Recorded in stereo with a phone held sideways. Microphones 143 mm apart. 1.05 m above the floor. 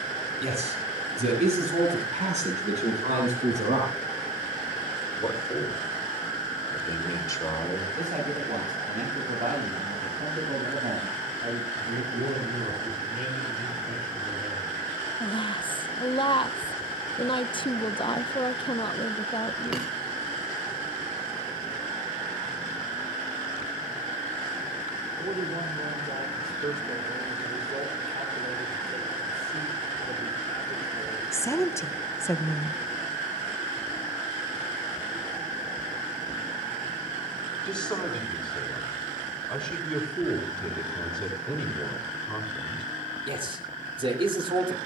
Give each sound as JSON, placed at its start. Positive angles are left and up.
{"t": 0.4, "sound": "a man speaking", "side_deg": -45, "distance_m": 7.5}
{"t": 5.2, "sound": "a man speaking", "side_deg": 25, "distance_m": 2.5}
{"t": 8.0, "sound": "a man speaking", "side_deg": -55, "distance_m": 6.5}
{"t": 11.8, "sound": "a man speaking", "side_deg": -85, "distance_m": 9.5}
{"t": 15.2, "sound": "a woman speaking", "side_deg": 35, "distance_m": 0.5}
{"t": 19.7, "sound": "breaking glass", "side_deg": -5, "distance_m": 6.0}
{"t": 25.2, "sound": "a man speaking", "side_deg": -50, "distance_m": 3.5}
{"t": 31.3, "sound": "a woman speaking", "side_deg": 20, "distance_m": 0.7}
{"t": 37.6, "sound": "a man speaking", "side_deg": 5, "distance_m": 6.0}
{"t": 43.3, "sound": "a man speaking", "side_deg": -35, "distance_m": 3.0}